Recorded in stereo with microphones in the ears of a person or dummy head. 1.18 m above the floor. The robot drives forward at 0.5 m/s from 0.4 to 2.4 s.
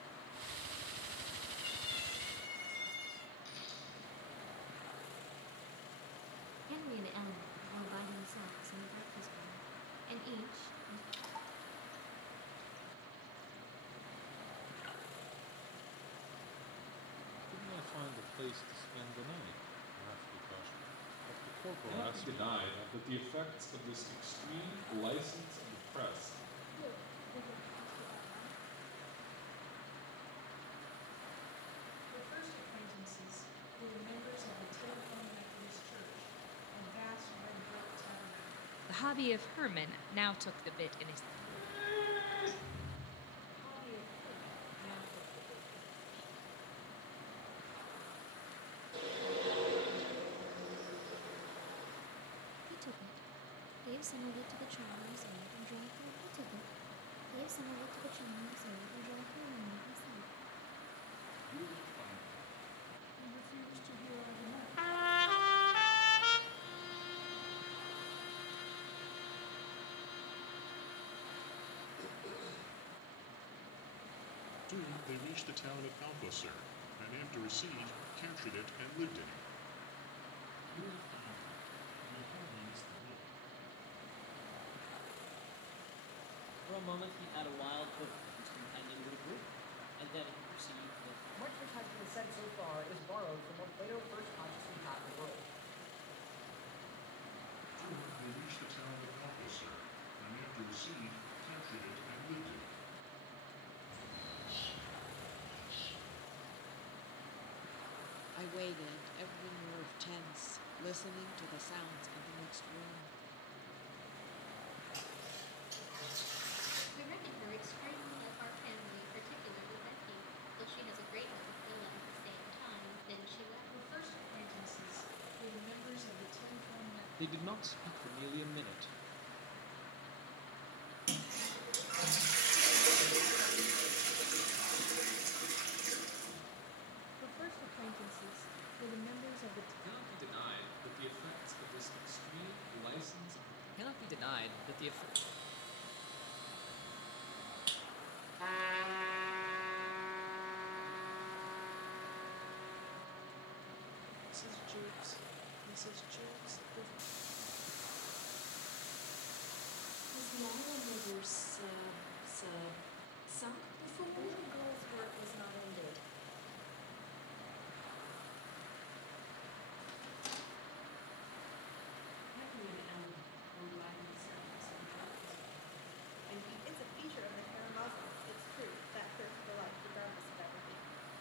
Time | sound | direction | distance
1.6 | a cat meowing | 20° left (ahead or behind) | 5.5 m
3.4 | a dropped coin | 65° left (ahead or behind) | 7 m
6.7 | a woman speaking | 85° right | 1.0 m
11.1 | a splash | 5° left (ahead or behind) | 1.4 m
17.5 | a man speaking | 25° right (ahead or behind) | 0.5 m
21.9 | a man speaking | 30° right (ahead or behind) | 1.5 m
26.7 | a woman speaking | 45° left (ahead or behind) | 1.9 m
32.1 | a woman speaking | 60° left (ahead or behind) | 4.5 m
38.9 | a woman speaking | 60° left (ahead or behind) | 0.6 m
41.3 | a cat meowing | 55° left (ahead or behind) | 4 m
43.5 | a woman speaking | 35° left (ahead or behind) | 1.7 m
48.9 | a whoosh | 30° right (ahead or behind) | 4.5 m
52.7 | a woman speaking | 70° right (ahead or behind) | 0.7 m
56.2 | a woman speaking | 50° right (ahead or behind) | 1.0 m
61.5 | a man speaking | 5° left (ahead or behind) | 5 m
63.2 | a woman speaking | 55° left (ahead or behind) | 1.4 m
64.8 | a trumpet | 70° left (ahead or behind) | 1.0 m
66.5 | a violin | 70° left (ahead or behind) | 1.0 m
72.0 | throat clearing | 40° left (ahead or behind) | 8 m
74.7 | a man speaking | 65° left (ahead or behind) | 1.1 m
80.7 | a man speaking | 45° right (ahead or behind) | 5.5 m
86.7 | a man speaking | 35° left (ahead or behind) | 1.0 m
91.3 | a man speaking | 15° left (ahead or behind) | 2.5 m
97.8 | a man speaking | 90° left | 6 m
103.9 | a bird | 15° left (ahead or behind) | 7.5 m
108.3 | a woman speaking | 25° left (ahead or behind) | 0.5 m
114.9 | a toilet flushing | 20° right (ahead or behind) | 4.5 m
117.0 | a woman speaking | 55° left (ahead or behind) | 4 m
123.7 | a woman speaking | 75° left (ahead or behind) | 4.5 m
127.2 | a man speaking | 25° right (ahead or behind) | 0.8 m
131.1 | a toilet flushing | 50° right (ahead or behind) | 1.0 m
137.2 | a woman speaking | 45° left (ahead or behind) | 0.6 m
139.8 | a man speaking | 80° right | 2 m
143.8 | a man speaking | 75° left (ahead or behind) | 0.6 m
145.2 | a buzzer | 25° right (ahead or behind) | 0.7 m
148.4 | a trumpet | 5° right (ahead or behind) | 2.5 m
154.3 | a woman speaking | 65° right (ahead or behind) | 1.1 m
157.0 | a hiss | 60° left (ahead or behind) | 0.9 m
160.1 | a woman speaking | 70° left (ahead or behind) | 2.5 m
164.2 | a woman speaking | 70° left (ahead or behind) | 2 m
169.8 | a crack | 35° left (ahead or behind) | 1.8 m
172.3 | a woman speaking | 75° left (ahead or behind) | 6 m
176.7 | a woman speaking | 40° left (ahead or behind) | 1.9 m